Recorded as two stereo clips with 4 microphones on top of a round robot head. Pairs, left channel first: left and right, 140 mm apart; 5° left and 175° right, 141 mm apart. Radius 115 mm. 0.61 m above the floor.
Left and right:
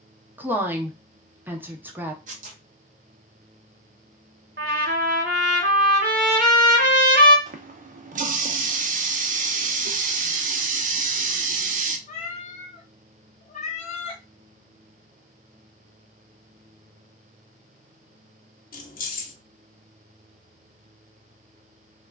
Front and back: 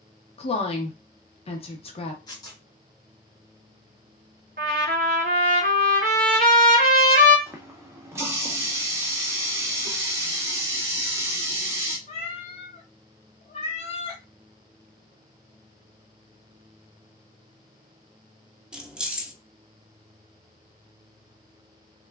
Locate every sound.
0.4 s a woman speaking: 15° right, 0.8 m
2.3 s tearing paper: 60° right, 0.9 m
4.6 s a trumpet: 125° right, 0.9 m
7.5 s a running tap: 100° right, 0.5 m
12.1 s a cat meowing: 50° left, 0.8 m
18.7 s keys jangling: 105° left, 0.8 m